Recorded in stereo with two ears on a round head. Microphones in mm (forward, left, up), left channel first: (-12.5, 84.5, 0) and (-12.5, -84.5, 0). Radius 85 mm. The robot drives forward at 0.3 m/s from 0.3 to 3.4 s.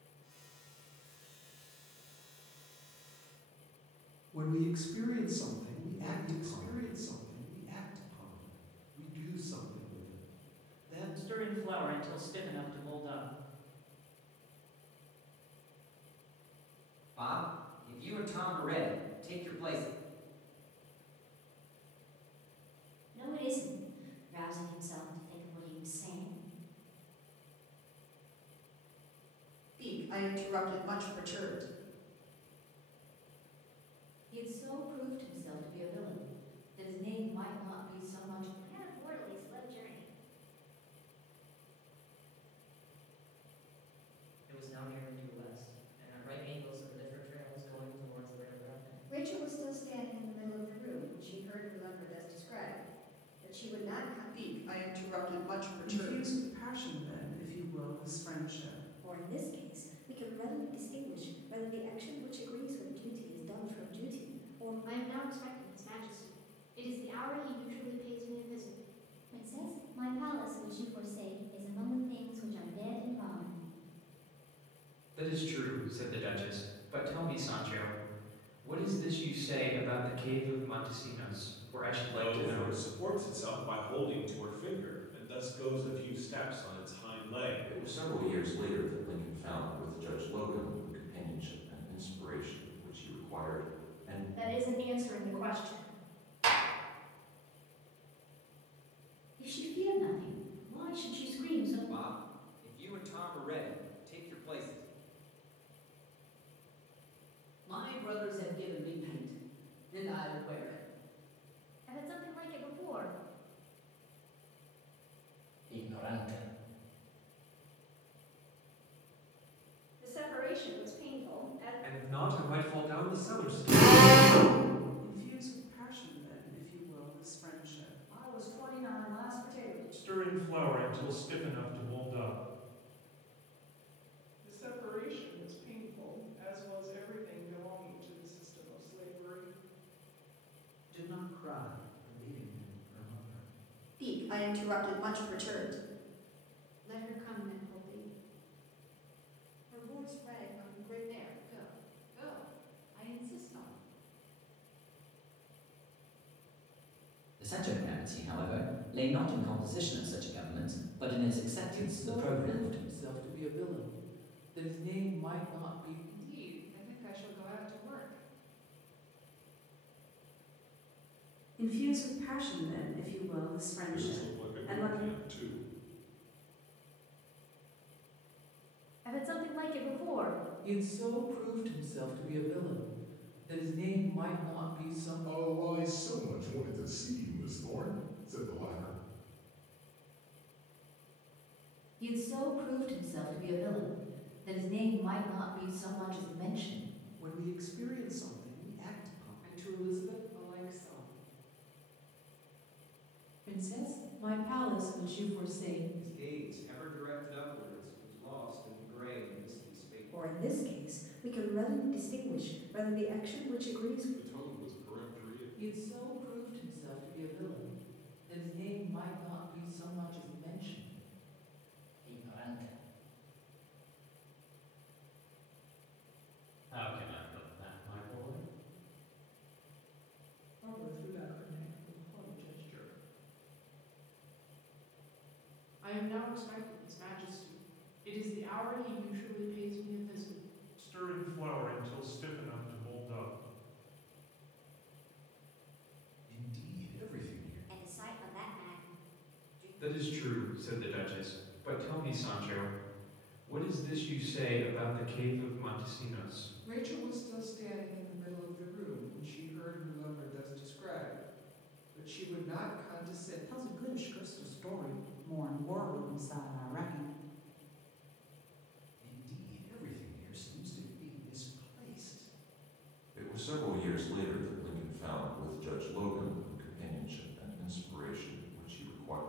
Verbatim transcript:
When we experience something, we act experience something, we act upon it. We do something with it. Then stir in flour until stiff enough to mold up. Bob, if you and Tom are ready, take your place. No, it isn't. Rousing himself to think of what he was saying. Speak, I interrupted, much perturbed. He had so proved himself to be a villain that his name might not be so much a metaphorically slow journey. It was now nearing due west, and at right angles of the different trails going towards the river. Rachel was still standing in the middle of the room when she heard her lover thus described, but she would not speak. I interrupted, much perturbed. Infused with passion, then, if you will, his friendship. Or in this case, we can readily distinguish whether the action which agrees with duty is done from duty, or I am now expecting His Majesty. It is the hour he usually pays me a visit. Princess, my palace which you forsake is among the things which are dead and gone. That is true, said the Duchess. But tell me, Sancho, what is this you say about the cave of Montesinos, where I should like oh, to know? It supports itself by holding to her finger, and thus goes a few steps on its hind leg. It was several years later that Lincoln found with Judge Logan the companionship and inspiration which he required. And that isn't answering the question. If she feared nothing, why should she scream so? Bob, if you and Tom are ready, take your places. My brothers have given me paint, and I wear it. I've had something like it before. Ignorante. The separation was painful. And if not, I might fall down the cellar stairs. Infused with passion, then, if you will, this friendship. I was twenty-nine last potato. Stir in flour until stiff enough to mold up. The separation was painful, as was everything belonging to the system of slavery. Did not cry, believing in her mother. Speak, I interrupted, much perturbed. Let her come, then, Holy. Her voice rang on the great air. Go, go. I insist on it. The centre of gravity, however, lay not in composition of such a government, but in its acceptance of the program. He himself to be a villain, that his name might not be. Indeed, I think I shall go out to work. Infused with passion, then, if you will, this friendship. Like and let him too. I've had something like it before. He had so proved himself to be a villain that his name might not be some. Oh, well, I so much wanted to see you, Miss Thorne, said the latter. He had so proved himself to be a villain that his name might not be so much as mentioned. When we experience something, we act upon it. And to Elizabeth, alike so. Princess, my palace which you forsake. His gaze, ever directed upwards, was lost in the gray and misty space. Or in this case, we can readily distinguish whether the action which agrees with the tone was peremptory. He had so proved himself to be a villain that his name might not be so much as mentioned. Ignorante. How can I put that, my boy? Barbara threw out her hand with a haughty gesture. I am now expecting His Majesty. It is the hour he usually pays me a visit. Stir in flour until stiff enough to mold up. Indeed, everything here. And a sight of that man. That is true, said the Duchess. But tell me, Sancho, what is this you say about the cave of Montesinos? Rachel was still standing in the middle of the room when she heard her lover thus described, but she would not condescend. Tells a good Christmas story, more and more room inside, I reckon. Indeed, everything here seems to be misplaced. It was several years later that Lincoln found with Judge Logan the companionship and inspiration which he required.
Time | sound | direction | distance
4.3 | a man speaking | 25° left (ahead or behind) | 0.7 m
6.0 | a man speaking | 30° right (ahead or behind) | 0.8 m
11.2 | a man speaking | 25° right (ahead or behind) | 0.8 m
17.2 | a man speaking | 10° left (ahead or behind) | 1.7 m
23.1 | a woman speaking | 40° right (ahead or behind) | 0.9 m
29.8 | a woman speaking | 35° right (ahead or behind) | 1.5 m
34.3 | a woman speaking | 30° right (ahead or behind) | 1.3 m
38.6 | a woman speaking | 50° right (ahead or behind) | 1.2 m
44.5 | a man speaking | 60° left (ahead or behind) | 1.9 m
49.1 | a woman speaking | 20° left (ahead or behind) | 1.1 m
54.3 | a woman speaking | 40° left (ahead or behind) | 1.1 m
55.9 | a woman speaking | 20° left (ahead or behind) | 0.9 m
59.0 | a woman speaking | 30° right (ahead or behind) | 0.8 m
64.8 | a woman speaking | 20° left (ahead or behind) | 0.8 m
69.3 | a woman speaking | 15° right (ahead or behind) | 0.8 m
75.2 | a man speaking | 30° right (ahead or behind) | 1.5 m
82.1 | a man speaking | 30° left (ahead or behind) | 1.0 m
87.7 | a man speaking | 20° right (ahead or behind) | 1.3 m
94.3 | a woman speaking | 40° right (ahead or behind) | 1.1 m
96.4 | a gunshot | 80° right | 0.6 m
99.4 | a woman speaking | 50° left (ahead or behind) | 1.9 m
101.9 | a man speaking | 35° left (ahead or behind) | 0.8 m
107.7 | a man speaking | 20° left (ahead or behind) | 1.0 m
111.9 | a woman speaking | 5° left (ahead or behind) | 0.7 m
115.7 | a man speaking | 5° left (ahead or behind) | 1.2 m
120.0 | a woman speaking | 20° right (ahead or behind) | 1.2 m
121.8 | a man speaking | 10° left (ahead or behind) | 1.1 m
123.7 | a drill | 45° right (ahead or behind) | 1.0 m
125.0 | a woman speaking | 20° left (ahead or behind) | 0.7 m
128.1 | a woman speaking | 40° left (ahead or behind) | 1.5 m
129.9 | a man speaking | 45° right (ahead or behind) | 0.9 m
134.4 | a woman speaking | 40° right (ahead or behind) | 1.1 m
140.9 | a man speaking | 50° left (ahead or behind) | 1.3 m
144.0 | a woman speaking | 25° right (ahead or behind) | 0.9 m
146.8 | a woman speaking | 35° right (ahead or behind) | 1.4 m
149.7 | a woman speaking | 25° left (ahead or behind) | 0.9 m
151.1 | a woman speaking | centre (ahead or behind) | 0.9 m
157.4 | a man speaking | 25° right (ahead or behind) | 0.7 m
161.7 | a woman speaking | 25° right (ahead or behind) | 0.6 m
166.1 | a woman speaking | 20° right (ahead or behind) | 0.6 m
171.6 | a woman speaking | 15° left (ahead or behind) | 1.2 m
173.9 | a man speaking | 10° left (ahead or behind) | 0.9 m
179.1 | a woman speaking | 15° left (ahead or behind) | 0.6 m
180.6 | a woman speaking | 60° right (ahead or behind) | 1.8 m
185.2 | a man speaking | 15° right (ahead or behind) | 0.9 m
192.0 | a woman speaking | 10° right (ahead or behind) | 1.4 m
197.2 | a man speaking | 20° right (ahead or behind) | 0.6 m
199.4 | a woman speaking | 10° right (ahead or behind) | 1.2 m
203.5 | a woman speaking | 45° left (ahead or behind) | 1.0 m
206.0 | a man speaking | 25° right (ahead or behind) | 1.5 m
210.1 | a woman speaking | 5° right (ahead or behind) | 0.6 m
214.2 | a man speaking | 20° right (ahead or behind) | 0.6 m
215.6 | a woman speaking | 30° right (ahead or behind) | 1.2 m
222.0 | a man speaking | 50° right (ahead or behind) | 1.8 m
226.7 | a man speaking | 25° left (ahead or behind) | 1.6 m
230.6 | a woman speaking | 40° left (ahead or behind) | 1.1 m
235.8 | a woman speaking | 10° right (ahead or behind) | 1.1 m
240.8 | a man speaking | 5° left (ahead or behind) | 0.9 m
246.3 | a man speaking | 40° right (ahead or behind) | 1.1 m
247.7 | a woman speaking | 15° right (ahead or behind) | 0.7 m
249.8 | a man speaking | 45° left (ahead or behind) | 1.4 m
256.6 | a woman speaking | centre (ahead or behind) | 1.4 m
263.5 | a woman speaking | 15° left (ahead or behind) | 0.6 m
269.0 | a man speaking | 10° left (ahead or behind) | 1.0 m
273.1 | a man speaking | 15° right (ahead or behind) | 0.7 m